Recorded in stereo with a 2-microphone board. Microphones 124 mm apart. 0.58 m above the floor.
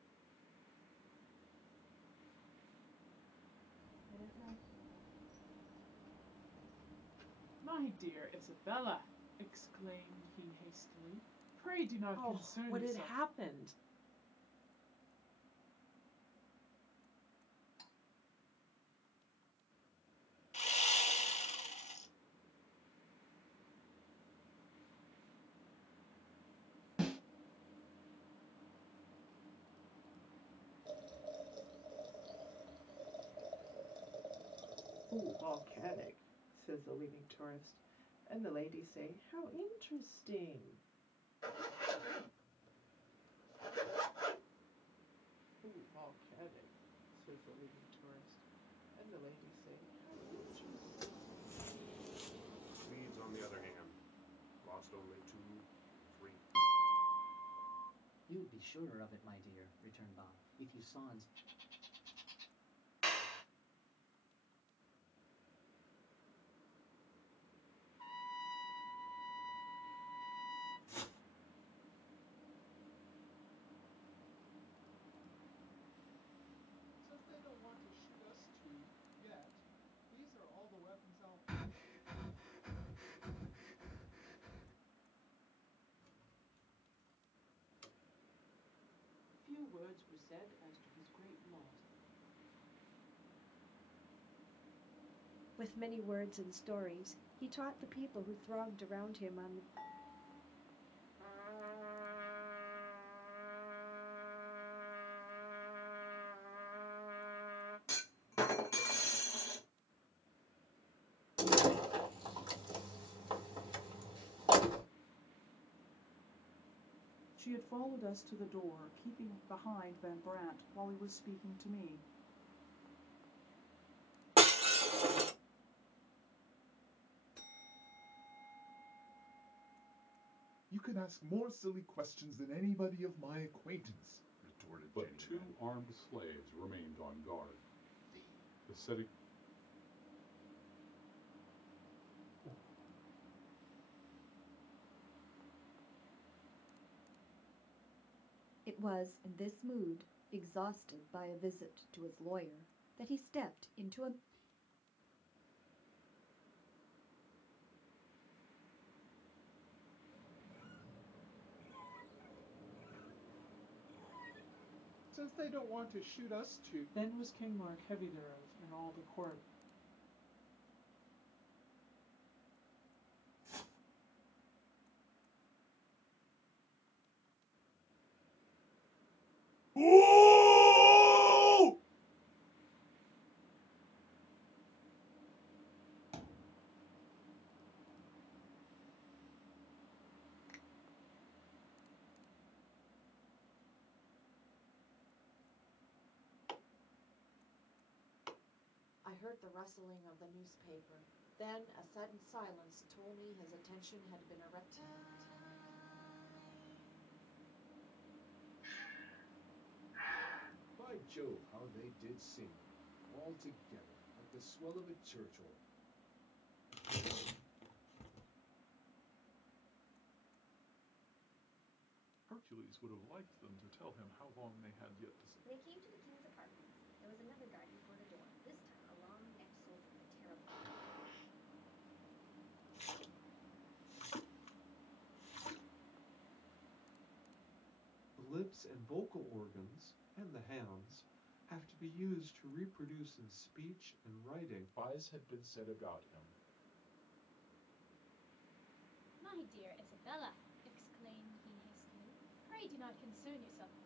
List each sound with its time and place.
3.8 s a child speaking: 10° right (ahead or behind), 0.7 m; by 7.5 s 25° right (ahead or behind), 1.5 m
7.6 s a woman speaking: 25° right (ahead or behind), 0.6 m
12.2 s a woman speaking: 5° right (ahead or behind), 0.8 m
17.8 s cutlery clinking: 35° left (ahead or behind), 1.0 m
20.5 s sawing: 80° left, 0.6 m
27.0 s a snare drum: 5° right (ahead or behind), 0.6 m
30.9 s boiling: 40° right (ahead or behind), 0.7 m
35.1 s a woman speaking: 15° left (ahead or behind), 1.1 m
41.4 s a zipper: 35° left (ahead or behind), 1.2 m
45.6 s a woman speaking: 45° right (ahead or behind), 0.8 m
50.1 s footsteps: 35° left (ahead or behind), 1.4 m; by 53.8 s 25° right (ahead or behind), 1.4 m
52.8 s a man speaking: 20° left (ahead or behind), 1.1 m
56.5 s a piano: 10° left (ahead or behind), 0.9 m
58.3 s a man speaking: 35° left (ahead or behind), 1.1 m
61.4 s a bird: 30° right (ahead or behind), 1.7 m
63.0 s a clap: 5° left (ahead or behind), 1.5 m
68.0 s a trumpet: 35° left (ahead or behind), 1.0 m
70.9 s a whoosh: 25° left (ahead or behind), 0.8 m
77.0 s a woman speaking: 40° left (ahead or behind), 1.9 m
81.5 s breathing: 5° right (ahead or behind), 0.7 m
86.0 s keys jangling: 10° left (ahead or behind), 1.6 m
89.3 s a woman speaking: 5° right (ahead or behind), 1.5 m
95.6 s a woman speaking: 5° right (ahead or behind), 0.7 m
99.8 s dishes clattering: 15° right (ahead or behind), 1.4 m
101.2 s a trumpet: 25° right (ahead or behind), 1.2 m
107.9 s a clunk: 25° left (ahead or behind), 1.0 m
111.4 s a door slam: 45° right (ahead or behind), 1.5 m
117.4 s a woman speaking: 20° left (ahead or behind), 0.8 m
124.4 s breaking glass: 65° right (ahead or behind), 0.7 m
127.3 s a bell: 5° left (ahead or behind), 1.3 m
130.7 s a man speaking: 20° right (ahead or behind), 0.6 m
134.9 s a man speaking: 35° left (ahead or behind), 0.8 m
138.0 s whispering: 30° right (ahead or behind), 0.9 m
142.4 s breathing: 25° right (ahead or behind), 0.9 m
148.7 s a woman speaking: 15° right (ahead or behind), 0.6 m
154.2 s whispering: 40° right (ahead or behind), 1.4 m
160.1 s a squeak: 20° left (ahead or behind), 0.5 m
165.1 s a woman speaking: 20° right (ahead or behind), 0.7 m
166.9 s a woman speaking: 40° left (ahead or behind), 0.8 m
173.4 s a whoosh: 25° right (ahead or behind), 0.8 m
179.8 s a scream: 20° left (ahead or behind), 0.6 m
186.1 s a thud: 65° right (ahead or behind), 1.0 m
190.5 s a finger snap: 20° left (ahead or behind), 0.7 m
196.5 s chopping: 5° right (ahead or behind), 1.5 m
199.0 s a woman speaking: 35° left (ahead or behind), 1.2 m
204.7 s singing: 15° left (ahead or behind), 1.7 m
208.6 s breathing: 20° left (ahead or behind), 1.8 m
210.8 s a man speaking: centre (ahead or behind), 1.2 m
216.7 s tearing paper: 70° left (ahead or behind), 0.5 m
222.3 s a man speaking: 10° right (ahead or behind), 0.7 m
225.4 s a woman speaking: 10° left (ahead or behind), 1.5 m
230.5 s a gunshot: 40° right (ahead or behind), 1.7 m
232.7 s a splash: 70° left (ahead or behind), 0.6 m
238.2 s a man speaking: 5° left (ahead or behind), 1.5 m
244.8 s a man speaking: 50° left (ahead or behind), 1.3 m
249.2 s a woman speaking: 10° right (ahead or behind), 1.0 m